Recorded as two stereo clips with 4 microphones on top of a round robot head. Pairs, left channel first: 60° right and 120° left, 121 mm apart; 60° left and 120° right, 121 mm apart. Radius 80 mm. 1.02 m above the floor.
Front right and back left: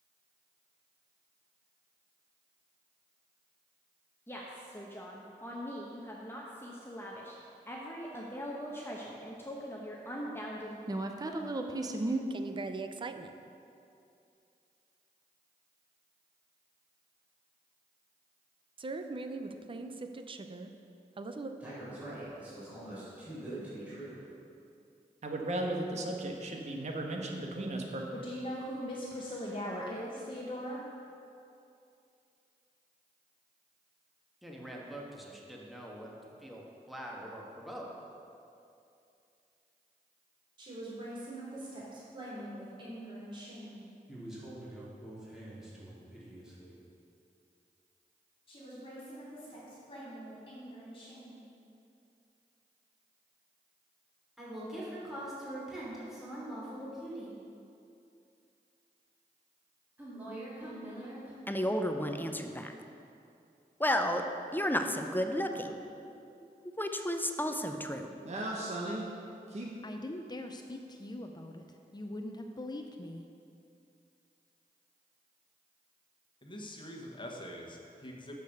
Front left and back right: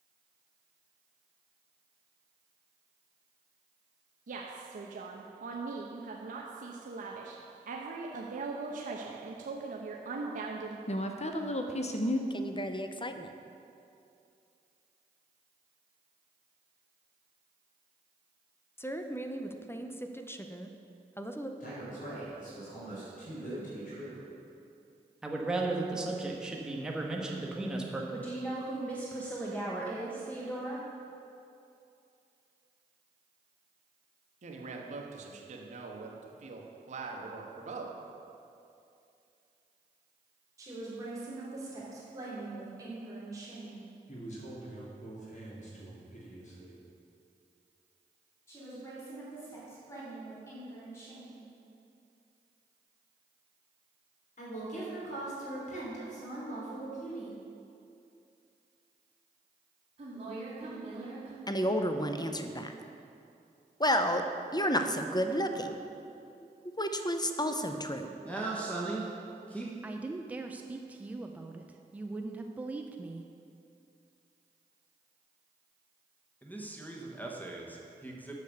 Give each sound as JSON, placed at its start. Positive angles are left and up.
{"t": 4.3, "sound": "a woman speaking", "azimuth_deg": -130, "distance_m": 0.8}
{"t": 10.9, "sound": "a woman speaking", "azimuth_deg": 65, "distance_m": 0.7}
{"t": 12.3, "sound": "a woman speaking", "azimuth_deg": 90, "distance_m": 0.6}
{"t": 18.8, "sound": "a woman speaking", "azimuth_deg": 120, "distance_m": 0.6}
{"t": 21.6, "sound": "a man speaking", "azimuth_deg": 40, "distance_m": 4.0}
{"t": 25.2, "sound": "a man speaking", "azimuth_deg": 155, "distance_m": 1.2}
{"t": 28.1, "sound": "a woman speaking", "azimuth_deg": -20, "distance_m": 1.0}
{"t": 34.4, "sound": "a man speaking", "azimuth_deg": -150, "distance_m": 1.4}
{"t": 40.6, "sound": "a woman speaking", "azimuth_deg": 175, "distance_m": 3.0}
{"t": 44.1, "sound": "a man speaking", "azimuth_deg": 35, "distance_m": 2.5}
{"t": 48.5, "sound": "a woman speaking", "azimuth_deg": -5, "distance_m": 3.5}
{"t": 54.4, "sound": "a woman speaking", "azimuth_deg": 35, "distance_m": 3.0}
{"t": 60.0, "sound": "a woman speaking", "azimuth_deg": -165, "distance_m": 2.0}
{"t": 61.5, "sound": "a woman speaking", "azimuth_deg": 10, "distance_m": 0.7}
{"t": 68.2, "sound": "a man speaking", "azimuth_deg": 135, "distance_m": 1.2}
{"t": 69.8, "sound": "a woman speaking", "azimuth_deg": -55, "distance_m": 0.6}
{"t": 76.4, "sound": "a man speaking", "azimuth_deg": -15, "distance_m": 1.4}